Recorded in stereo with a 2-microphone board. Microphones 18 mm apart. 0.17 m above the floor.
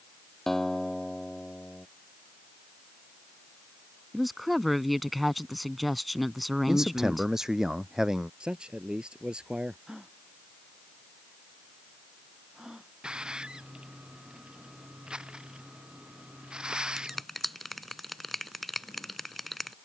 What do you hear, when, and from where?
0.5 s a guitar: 15° left (ahead or behind)
4.1 s a woman speaking: 5° right (ahead or behind)
6.7 s a man speaking: 30° right (ahead or behind)
8.4 s a man speaking: 60° right (ahead or behind)
9.9 s a gasp: 35° right (ahead or behind)
13.0 s a hiss: 60° right (ahead or behind)
17.0 s a finger snap: 5° left (ahead or behind)